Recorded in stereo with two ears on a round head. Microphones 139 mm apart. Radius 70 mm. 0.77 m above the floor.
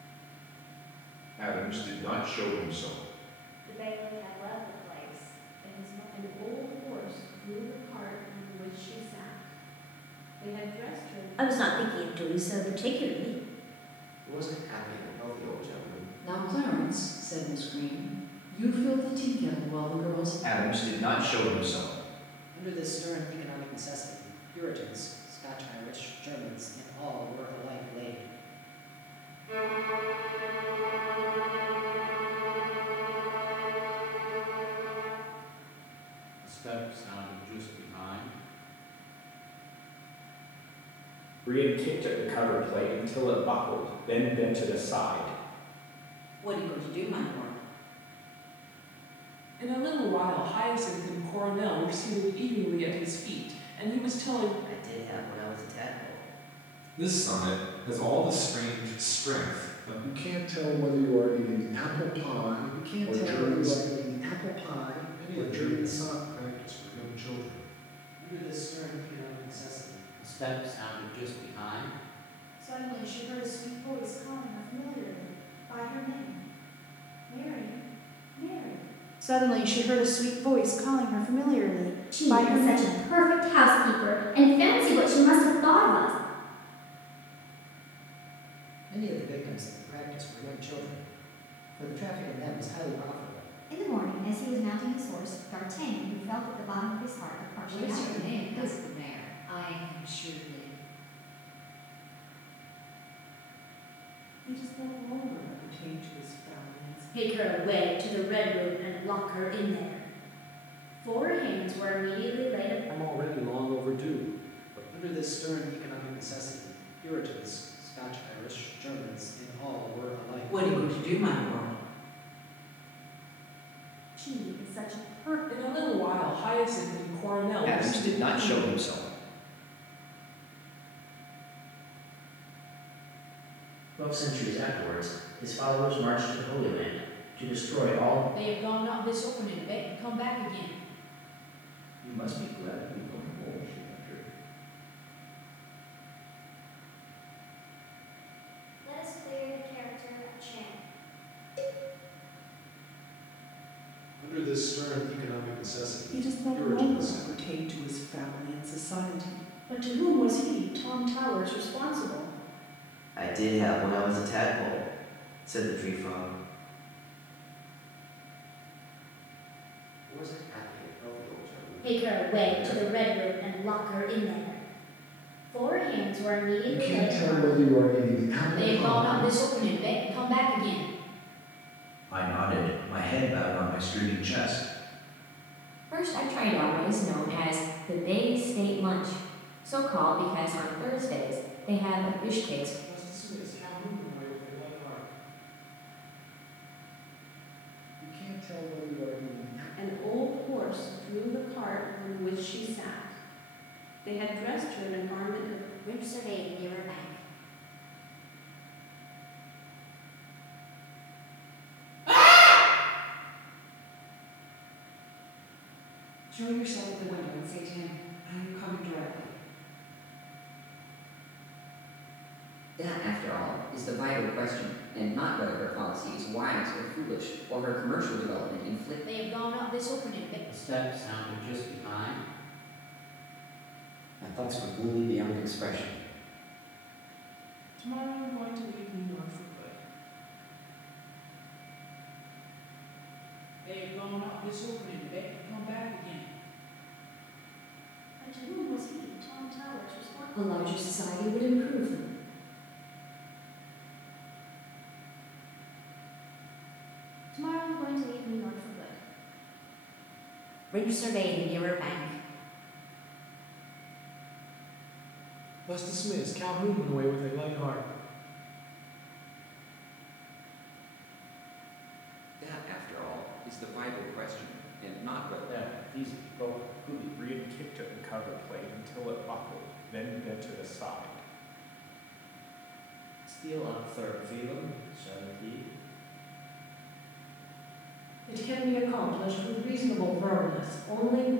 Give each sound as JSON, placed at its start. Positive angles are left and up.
{"t": 1.4, "sound": "a man speaking", "side_deg": -5, "distance_m": 1.3}
{"t": 3.7, "sound": "a woman speaking", "side_deg": -40, "distance_m": 1.2}
{"t": 6.1, "sound": "a woman speaking", "side_deg": -25, "distance_m": 1.3}
{"t": 11.4, "sound": "a woman speaking", "side_deg": -5, "distance_m": 0.9}
{"t": 14.3, "sound": "a man speaking", "side_deg": -55, "distance_m": 1.2}
{"t": 16.2, "sound": "a woman speaking", "side_deg": 30, "distance_m": 1.2}
{"t": 20.4, "sound": "a man speaking", "side_deg": 35, "distance_m": 1.0}
{"t": 22.6, "sound": "a man speaking", "side_deg": -50, "distance_m": 0.8}
{"t": 29.5, "sound": "a violin", "side_deg": -55, "distance_m": 1.2}
{"t": 36.4, "sound": "a man speaking", "side_deg": -20, "distance_m": 0.8}
{"t": 41.5, "sound": "a man speaking", "side_deg": 35, "distance_m": 0.7}
{"t": 46.4, "sound": "a woman speaking", "side_deg": 50, "distance_m": 1.1}
{"t": 49.6, "sound": "a woman speaking", "side_deg": -70, "distance_m": 1.3}
{"t": 54.6, "sound": "a man speaking", "side_deg": -65, "distance_m": 1.0}
{"t": 57.0, "sound": "a man speaking", "side_deg": -65, "distance_m": 1.3}
{"t": 60.0, "sound": "a man speaking", "side_deg": -35, "distance_m": 1.1}
{"t": 62.7, "sound": "a man speaking", "side_deg": -20, "distance_m": 0.8}
{"t": 65.2, "sound": "a man speaking", "side_deg": 15, "distance_m": 1.7}
{"t": 68.2, "sound": "a man speaking", "side_deg": -55, "distance_m": 1.2}
{"t": 70.2, "sound": "a man speaking", "side_deg": 25, "distance_m": 0.9}
{"t": 72.6, "sound": "a woman speaking", "side_deg": 45, "distance_m": 1.8}
{"t": 79.2, "sound": "a woman speaking", "side_deg": -5, "distance_m": 0.5}
{"t": 82.1, "sound": "a woman speaking", "side_deg": 50, "distance_m": 1.4}
{"t": 88.9, "sound": "a man speaking", "side_deg": -30, "distance_m": 1.1}
{"t": 93.7, "sound": "a woman speaking", "side_deg": 15, "distance_m": 1.0}
{"t": 97.7, "sound": "a woman speaking", "side_deg": 45, "distance_m": 0.7}
{"t": 104.5, "sound": "a woman speaking", "side_deg": 40, "distance_m": 1.1}
{"t": 107.1, "sound": "a woman speaking", "side_deg": 55, "distance_m": 1.4}
{"t": 112.9, "sound": "a man speaking", "side_deg": -15, "distance_m": 0.5}
{"t": 114.9, "sound": "a man speaking", "side_deg": 45, "distance_m": 1.1}
{"t": 120.5, "sound": "a woman speaking", "side_deg": 5, "distance_m": 1.8}
{"t": 124.2, "sound": "a woman speaking", "side_deg": -15, "distance_m": 1.1}
{"t": 125.5, "sound": "a woman speaking", "side_deg": 20, "distance_m": 0.8}
{"t": 127.6, "sound": "a man speaking", "side_deg": 40, "distance_m": 0.6}
{"t": 134.0, "sound": "a man speaking", "side_deg": -55, "distance_m": 1.3}
{"t": 138.3, "sound": "a woman speaking", "side_deg": 25, "distance_m": 0.9}
{"t": 142.0, "sound": "a man speaking", "side_deg": -45, "distance_m": 1.1}
{"t": 148.8, "sound": "a woman speaking", "side_deg": 70, "distance_m": 1.8}
{"t": 151.6, "sound": "a cowbell", "side_deg": 50, "distance_m": 0.8}
{"t": 154.2, "sound": "a man speaking", "side_deg": -55, "distance_m": 1.4}
{"t": 156.1, "sound": "a woman speaking", "side_deg": 0, "distance_m": 0.9}
{"t": 159.7, "sound": "a woman speaking", "side_deg": -45, "distance_m": 1.8}
{"t": 163.2, "sound": "a man speaking", "side_deg": 15, "distance_m": 0.8}
{"t": 170.1, "sound": "a man speaking", "side_deg": 15, "distance_m": 1.7}
{"t": 171.8, "sound": "a woman speaking", "side_deg": 20, "distance_m": 1.0}
{"t": 176.7, "sound": "a man speaking", "side_deg": 30, "distance_m": 1.7}
{"t": 178.6, "sound": "a woman speaking", "side_deg": -30, "distance_m": 1.4}
{"t": 182.1, "sound": "a man speaking", "side_deg": 35, "distance_m": 1.4}
{"t": 185.9, "sound": "a woman speaking", "side_deg": -15, "distance_m": 0.9}
{"t": 192.9, "sound": "a man speaking", "side_deg": -70, "distance_m": 2.0}
{"t": 198.0, "sound": "a man speaking", "side_deg": -20, "distance_m": 0.6}
{"t": 199.8, "sound": "a woman speaking", "side_deg": 50, "distance_m": 0.9}
{"t": 205.8, "sound": "a woman speaking", "side_deg": 30, "distance_m": 0.6}
{"t": 212.1, "sound": "a scream", "side_deg": -60, "distance_m": 1.6}
{"t": 216.3, "sound": "a woman speaking", "side_deg": 65, "distance_m": 1.7}
{"t": 222.8, "sound": "a man speaking", "side_deg": -25, "distance_m": 1.8}
{"t": 229.1, "sound": "a woman speaking", "side_deg": 20, "distance_m": 0.7}
{"t": 230.5, "sound": "a man speaking", "side_deg": 25, "distance_m": 1.7}
{"t": 234.2, "sound": "a man speaking", "side_deg": -20, "distance_m": 1.2}
{"t": 237.8, "sound": "a woman speaking", "side_deg": -50, "distance_m": 0.8}
{"t": 243.6, "sound": "a woman speaking", "side_deg": 60, "distance_m": 1.5}
{"t": 248.2, "sound": "a woman speaking", "side_deg": -10, "distance_m": 2.0}
{"t": 250.3, "sound": "a woman speaking", "side_deg": 30, "distance_m": 1.0}
{"t": 257.3, "sound": "a woman speaking", "side_deg": -10, "distance_m": 0.6}
{"t": 260.7, "sound": "a woman speaking", "side_deg": 10, "distance_m": 0.7}
{"t": 265.7, "sound": "a man speaking", "side_deg": 5, "distance_m": 0.6}
{"t": 272.4, "sound": "a man speaking", "side_deg": -50, "distance_m": 0.6}
{"t": 275.5, "sound": "a man speaking", "side_deg": 40, "distance_m": 0.7}
{"t": 277.2, "sound": "a man speaking", "side_deg": 5, "distance_m": 0.6}
{"t": 283.3, "sound": "a man speaking", "side_deg": -30, "distance_m": 0.6}
{"t": 288.3, "sound": "a woman speaking", "side_deg": 40, "distance_m": 1.7}